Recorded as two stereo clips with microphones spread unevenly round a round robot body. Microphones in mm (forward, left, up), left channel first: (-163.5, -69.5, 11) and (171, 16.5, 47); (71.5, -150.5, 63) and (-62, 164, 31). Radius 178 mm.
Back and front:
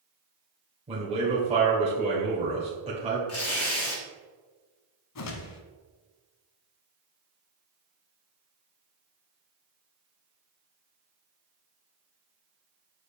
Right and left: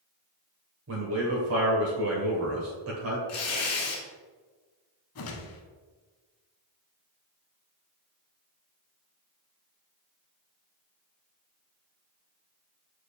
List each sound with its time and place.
0.9 s a man speaking: 90° left, 1.4 m
3.3 s tearing paper: 115° right, 1.8 m
5.2 s a whoosh: 120° right, 0.7 m